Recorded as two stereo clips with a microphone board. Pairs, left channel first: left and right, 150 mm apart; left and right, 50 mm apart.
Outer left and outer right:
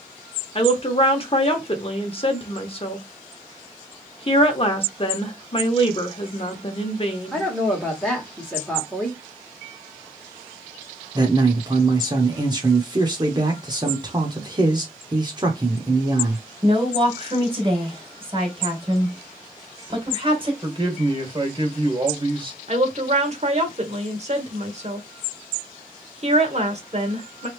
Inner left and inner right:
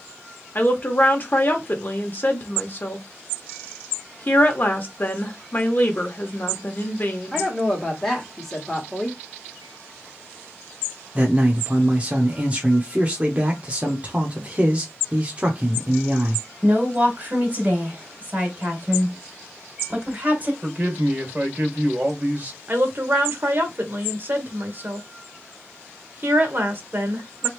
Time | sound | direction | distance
0.6 | a woman speaking | 40° left (ahead or behind) | 0.9 m
7.3 | a woman speaking | centre (ahead or behind) | 1.3 m
11.2 | a man speaking | 30° right (ahead or behind) | 0.8 m
16.6 | a woman speaking | 35° right (ahead or behind) | 2 m
20.6 | a man speaking | 35° right (ahead or behind) | 1.9 m
22.7 | a woman speaking | 45° right (ahead or behind) | 1.4 m